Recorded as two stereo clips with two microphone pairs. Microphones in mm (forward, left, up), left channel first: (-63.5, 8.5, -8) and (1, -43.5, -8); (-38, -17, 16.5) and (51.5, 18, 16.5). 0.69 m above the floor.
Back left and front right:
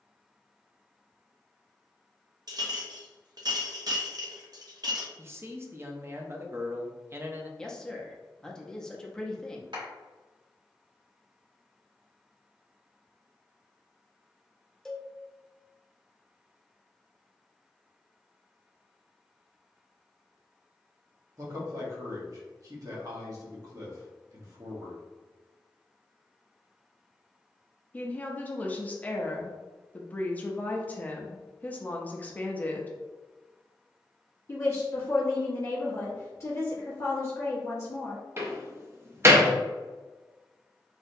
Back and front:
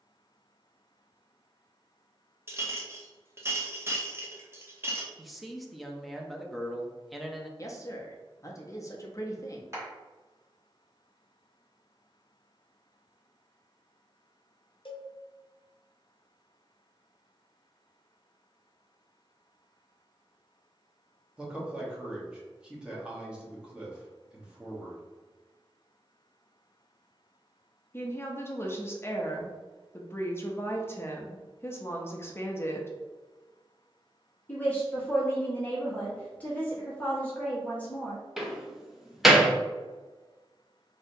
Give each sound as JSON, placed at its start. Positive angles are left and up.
{"t": 2.5, "sound": "a clink", "azimuth_deg": -35, "distance_m": 0.7}
{"t": 5.2, "sound": "a man speaking", "azimuth_deg": -65, "distance_m": 0.5}
{"t": 7.6, "sound": "a man speaking", "azimuth_deg": -145, "distance_m": 0.6}
{"t": 9.7, "sound": "a clap", "azimuth_deg": -35, "distance_m": 1.6}
{"t": 14.8, "sound": "a cowbell", "azimuth_deg": -135, "distance_m": 0.7}
{"t": 21.4, "sound": "a man speaking", "azimuth_deg": -55, "distance_m": 1.0}
{"t": 27.9, "sound": "a woman speaking", "azimuth_deg": 180, "distance_m": 0.5}
{"t": 34.5, "sound": "a woman speaking", "azimuth_deg": 135, "distance_m": 1.3}
{"t": 38.4, "sound": "a door slam", "azimuth_deg": -60, "distance_m": 0.6}